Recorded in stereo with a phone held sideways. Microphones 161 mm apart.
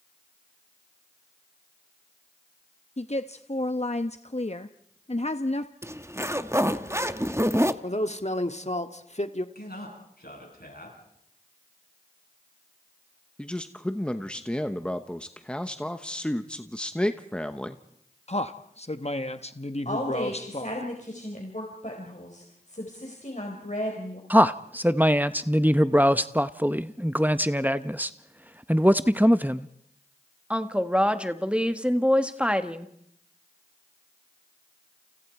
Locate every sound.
3.0 s a woman speaking: 40° left (ahead or behind), 0.7 m
5.8 s a zipper: 15° right (ahead or behind), 0.8 m
7.8 s a man speaking: 45° left (ahead or behind), 1.5 m
9.6 s a man speaking: 75° left (ahead or behind), 9 m
13.4 s a man speaking: 5° left (ahead or behind), 0.9 m
18.3 s a man speaking: 40° left (ahead or behind), 0.9 m
19.9 s a woman speaking: 50° left (ahead or behind), 4 m
24.3 s a man speaking: 10° right (ahead or behind), 0.6 m
30.5 s a woman speaking: 10° right (ahead or behind), 1.4 m